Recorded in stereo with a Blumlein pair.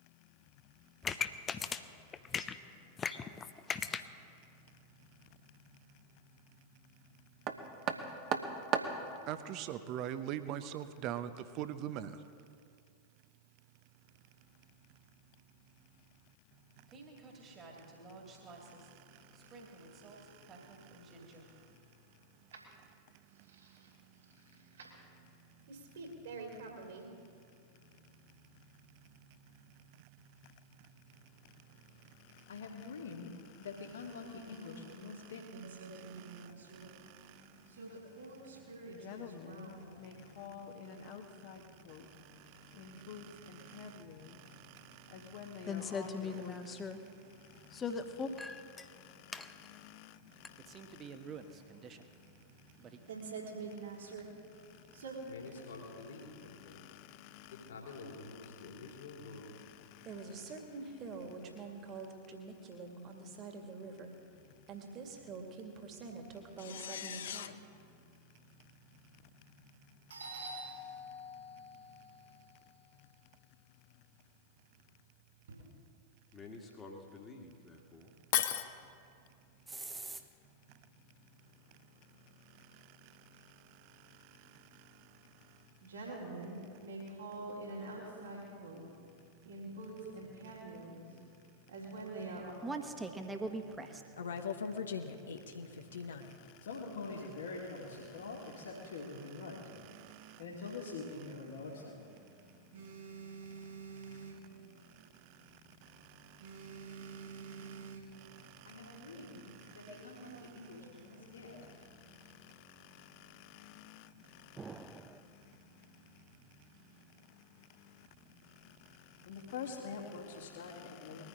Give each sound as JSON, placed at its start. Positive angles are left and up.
{"t": 1.0, "sound": "a pop", "azimuth_deg": 20, "distance_m": 0.6}
{"t": 7.5, "sound": "hammering", "azimuth_deg": -35, "distance_m": 1.1}
{"t": 9.3, "sound": "a man speaking", "azimuth_deg": -40, "distance_m": 0.8}
{"t": 16.9, "sound": "a woman speaking", "azimuth_deg": -30, "distance_m": 2.0}
{"t": 22.5, "sound": "keys jangling", "azimuth_deg": -70, "distance_m": 3.0}
{"t": 25.7, "sound": "a woman speaking", "azimuth_deg": -55, "distance_m": 3.0}
{"t": 32.5, "sound": "a woman speaking", "azimuth_deg": 65, "distance_m": 2.0}
{"t": 35.5, "sound": "a woman speaking", "azimuth_deg": -65, "distance_m": 5.5}
{"t": 38.9, "sound": "a woman speaking", "azimuth_deg": 45, "distance_m": 1.2}
{"t": 45.7, "sound": "a woman speaking", "azimuth_deg": 20, "distance_m": 1.3}
{"t": 48.4, "sound": "a clink", "azimuth_deg": 10, "distance_m": 0.6}
{"t": 50.6, "sound": "a man speaking", "azimuth_deg": -30, "distance_m": 1.2}
{"t": 53.1, "sound": "a woman speaking", "azimuth_deg": -65, "distance_m": 3.5}
{"t": 55.3, "sound": "a man speaking", "azimuth_deg": 65, "distance_m": 3.0}
{"t": 60.0, "sound": "a woman speaking", "azimuth_deg": -35, "distance_m": 2.0}
{"t": 66.6, "sound": "a zipper", "azimuth_deg": 60, "distance_m": 0.6}
{"t": 70.1, "sound": "a doorbell", "azimuth_deg": -65, "distance_m": 5.0}
{"t": 76.3, "sound": "a man speaking", "azimuth_deg": 15, "distance_m": 1.7}
{"t": 78.3, "sound": "breaking glass", "azimuth_deg": 50, "distance_m": 0.8}
{"t": 79.7, "sound": "a hiss", "azimuth_deg": -10, "distance_m": 0.9}
{"t": 85.8, "sound": "a woman speaking", "azimuth_deg": -65, "distance_m": 3.0}
{"t": 92.6, "sound": "a woman speaking", "azimuth_deg": -15, "distance_m": 1.4}
{"t": 94.2, "sound": "a woman speaking", "azimuth_deg": 70, "distance_m": 1.0}
{"t": 96.6, "sound": "a man speaking", "azimuth_deg": 60, "distance_m": 2.0}
{"t": 102.7, "sound": "a phone buzzing", "azimuth_deg": -60, "distance_m": 1.8}
{"t": 108.7, "sound": "a woman speaking", "azimuth_deg": 70, "distance_m": 4.0}
{"t": 114.6, "sound": "an explosion", "azimuth_deg": -15, "distance_m": 0.7}
{"t": 119.2, "sound": "a woman speaking", "azimuth_deg": 60, "distance_m": 2.5}